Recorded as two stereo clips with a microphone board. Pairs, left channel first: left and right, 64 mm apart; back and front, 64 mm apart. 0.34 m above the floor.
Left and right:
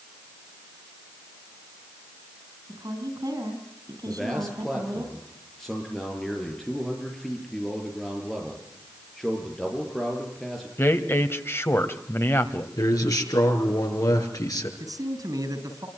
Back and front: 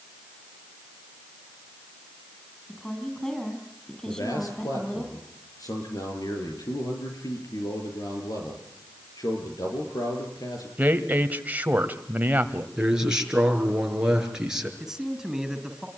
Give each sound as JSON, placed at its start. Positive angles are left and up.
{"t": 2.7, "sound": "a woman speaking", "azimuth_deg": -100, "distance_m": 9.5}
{"t": 4.0, "sound": "a man speaking", "azimuth_deg": 170, "distance_m": 7.5}
{"t": 10.8, "sound": "a woman speaking", "azimuth_deg": 55, "distance_m": 1.9}
{"t": 12.8, "sound": "a man speaking", "azimuth_deg": 80, "distance_m": 6.5}
{"t": 14.8, "sound": "a man speaking", "azimuth_deg": -85, "distance_m": 4.0}